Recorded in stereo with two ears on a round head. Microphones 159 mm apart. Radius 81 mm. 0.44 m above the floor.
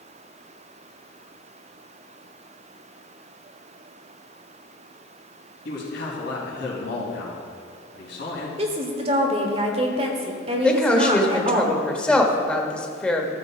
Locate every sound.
5.7 s a man speaking: 60° left (ahead or behind), 3.5 m
8.6 s a woman speaking: 35° right (ahead or behind), 1.3 m
10.6 s a woman speaking: 5° left (ahead or behind), 1.3 m